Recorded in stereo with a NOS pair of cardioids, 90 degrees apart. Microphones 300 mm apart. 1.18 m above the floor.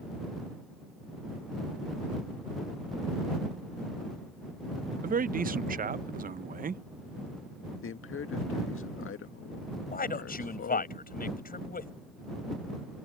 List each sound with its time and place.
5.0 s a man speaking: 30° right
7.8 s a man speaking: 45° left
9.9 s a man speaking: 30° left